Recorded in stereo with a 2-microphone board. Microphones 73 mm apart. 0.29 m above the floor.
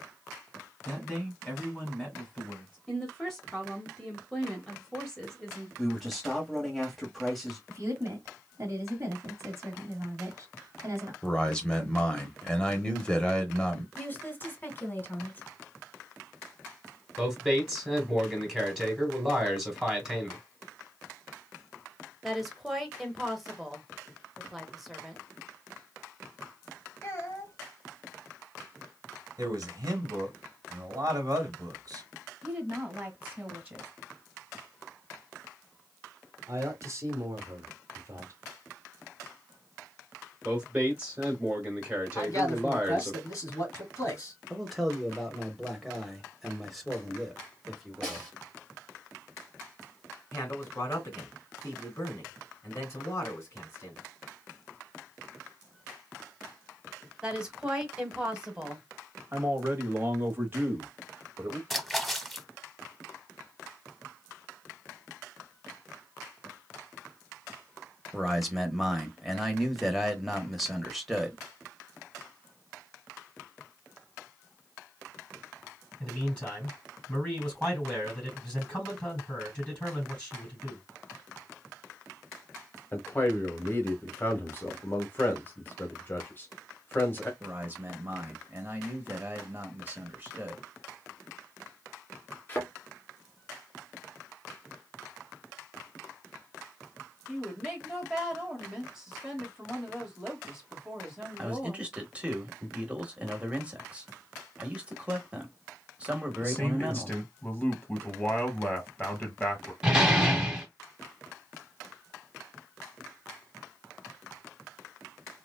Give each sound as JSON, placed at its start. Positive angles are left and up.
{"t": 0.8, "sound": "a man speaking", "side_deg": 25, "distance_m": 2.0}
{"t": 2.9, "sound": "a woman speaking", "side_deg": 5, "distance_m": 1.3}
{"t": 5.8, "sound": "a man speaking", "side_deg": 0, "distance_m": 1.2}
{"t": 7.7, "sound": "a woman speaking", "side_deg": -40, "distance_m": 1.7}
{"t": 11.2, "sound": "a man speaking", "side_deg": 15, "distance_m": 0.9}
{"t": 13.9, "sound": "a woman speaking", "side_deg": 25, "distance_m": 1.3}
{"t": 17.2, "sound": "a man speaking", "side_deg": -5, "distance_m": 1.7}
{"t": 22.2, "sound": "a woman speaking", "side_deg": 0, "distance_m": 1.0}
{"t": 27.0, "sound": "a child speaking", "side_deg": 40, "distance_m": 1.3}
{"t": 29.4, "sound": "a man speaking", "side_deg": -50, "distance_m": 1.7}
{"t": 32.4, "sound": "a woman speaking", "side_deg": -20, "distance_m": 1.4}
{"t": 36.5, "sound": "a man speaking", "side_deg": -40, "distance_m": 1.5}
{"t": 40.5, "sound": "a man speaking", "side_deg": -15, "distance_m": 1.5}
{"t": 42.1, "sound": "a man speaking", "side_deg": 45, "distance_m": 2.5}
{"t": 44.5, "sound": "a man speaking", "side_deg": 0, "distance_m": 0.9}
{"t": 48.0, "sound": "a snare drum", "side_deg": 10, "distance_m": 2.0}
{"t": 50.3, "sound": "a man speaking", "side_deg": 35, "distance_m": 2.5}
{"t": 57.2, "sound": "a woman speaking", "side_deg": -15, "distance_m": 1.4}
{"t": 59.3, "sound": "a man speaking", "side_deg": -30, "distance_m": 1.0}
{"t": 61.7, "sound": "a splash", "side_deg": 0, "distance_m": 0.6}
{"t": 68.1, "sound": "a man speaking", "side_deg": 0, "distance_m": 0.9}
{"t": 76.0, "sound": "a man speaking", "side_deg": 20, "distance_m": 3.0}
{"t": 82.9, "sound": "a man speaking", "side_deg": 30, "distance_m": 1.1}
{"t": 87.4, "sound": "a man speaking", "side_deg": -25, "distance_m": 1.0}
{"t": 92.5, "sound": "a thud", "side_deg": 30, "distance_m": 1.8}
{"t": 97.3, "sound": "a woman speaking", "side_deg": -10, "distance_m": 1.5}
{"t": 101.4, "sound": "a man speaking", "side_deg": -15, "distance_m": 1.1}
{"t": 106.4, "sound": "a man speaking", "side_deg": 20, "distance_m": 1.0}
{"t": 109.8, "sound": "a door slam", "side_deg": -10, "distance_m": 1.1}